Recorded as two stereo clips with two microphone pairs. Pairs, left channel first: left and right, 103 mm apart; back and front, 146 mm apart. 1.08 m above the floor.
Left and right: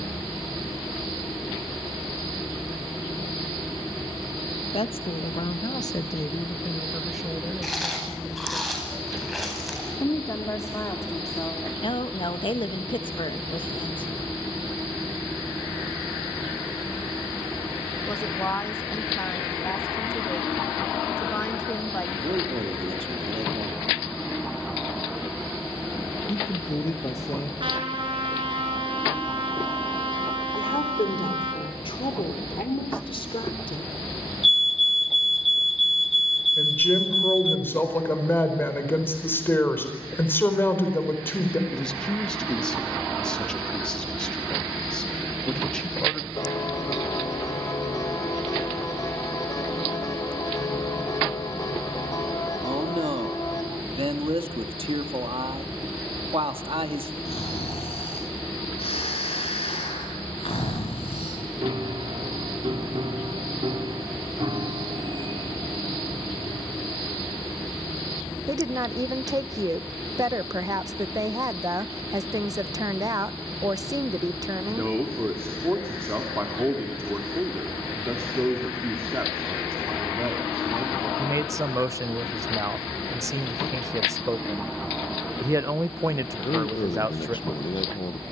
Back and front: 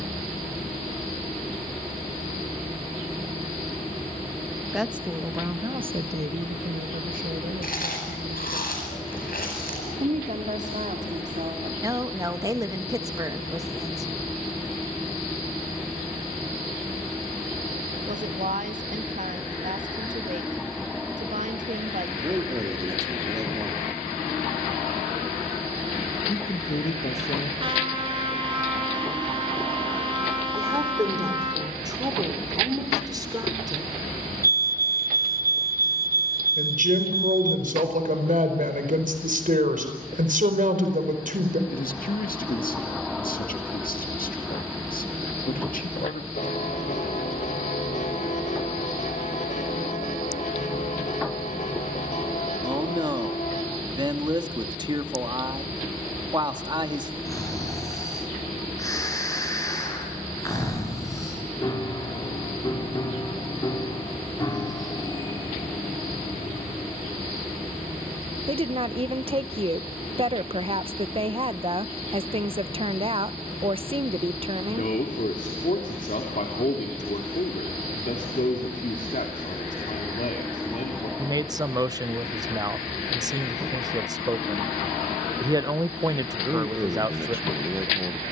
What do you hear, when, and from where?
4.7 s a woman speaking: 85° left, 1.4 m; by 8.6 s 20° right, 2.5 m
7.6 s chewing: straight behind, 9 m
10.0 s a woman speaking: 30° left, 2.5 m
11.8 s a woman speaking: 65° left, 1.6 m
18.1 s a woman speaking: 25° left, 1.5 m
22.2 s a man speaking: 65° right, 3 m
26.3 s a man speaking: 145° left, 1.5 m
27.6 s a trumpet: 55° right, 6 m
30.5 s a woman speaking: 60° left, 3.5 m
34.4 s a fire alarm: straight ahead, 1.4 m
36.6 s a woman speaking: 25° left, 4.5 m
41.7 s a man speaking: 170° left, 2 m
46.4 s a piano: 145° left, 6 m
52.6 s a man speaking: 60° right, 1.6 m
57.2 s snoring: 110° left, 8 m
61.6 s a piano: 120° right, 3.5 m
68.5 s a woman speaking: 40° right, 0.6 m
74.7 s a man speaking: 155° right, 3 m
81.2 s a man speaking: 45° right, 0.6 m
86.4 s a man speaking: 70° left, 0.7 m